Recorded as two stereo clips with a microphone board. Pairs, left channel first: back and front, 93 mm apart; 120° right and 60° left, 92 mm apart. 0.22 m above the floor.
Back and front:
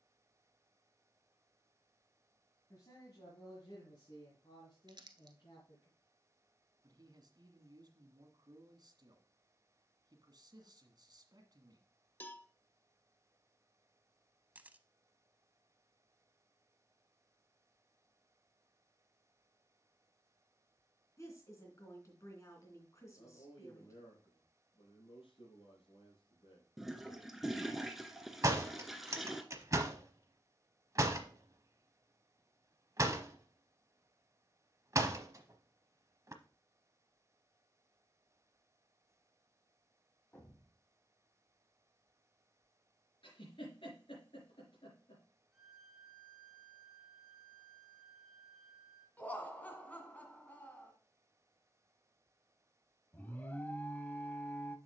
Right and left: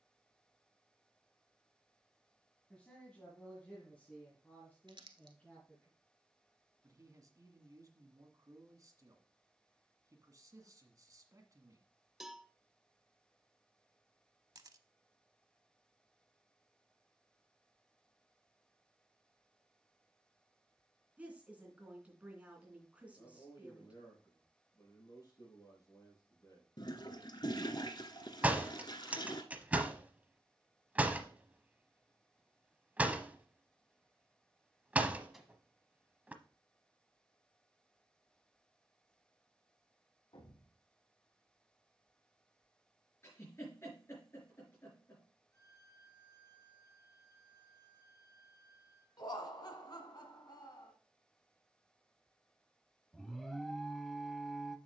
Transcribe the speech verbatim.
percentage of illegitimacy in Protestant and Catholic. But he has even used me more cruelly still. He persists in suspecting me. This isn't going to bring out any Christmas spirit. Not only in America, but in most civilized lands today.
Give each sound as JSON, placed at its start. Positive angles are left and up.
{"t": 2.7, "sound": "a man speaking", "azimuth_deg": 170, "distance_m": 1.9}
{"t": 4.9, "sound": "crumpling", "azimuth_deg": 35, "distance_m": 0.9}
{"t": 6.8, "sound": "a man speaking", "azimuth_deg": 20, "distance_m": 1.7}
{"t": 12.2, "sound": "a cowbell", "azimuth_deg": 140, "distance_m": 0.5}
{"t": 14.6, "sound": "a camera shutter", "azimuth_deg": 65, "distance_m": 0.6}
{"t": 21.2, "sound": "a woman speaking", "azimuth_deg": 135, "distance_m": 3.0}
{"t": 23.1, "sound": "a man speaking", "azimuth_deg": -165, "distance_m": 5.0}
{"t": 26.8, "sound": "a toilet flushing", "azimuth_deg": -85, "distance_m": 0.9}
{"t": 28.4, "sound": "a door slam", "azimuth_deg": 0, "distance_m": 0.9}
{"t": 35.3, "sound": "a microwave", "azimuth_deg": -25, "distance_m": 1.2}
{"t": 40.3, "sound": "a thud", "azimuth_deg": -110, "distance_m": 2.5}
{"t": 43.2, "sound": "a giggle", "azimuth_deg": 180, "distance_m": 4.0}
{"t": 45.5, "sound": "a violin", "azimuth_deg": -90, "distance_m": 1.7}
{"t": 49.2, "sound": "laughter", "azimuth_deg": -110, "distance_m": 1.6}
{"t": 53.1, "sound": "an alarm", "azimuth_deg": 160, "distance_m": 0.7}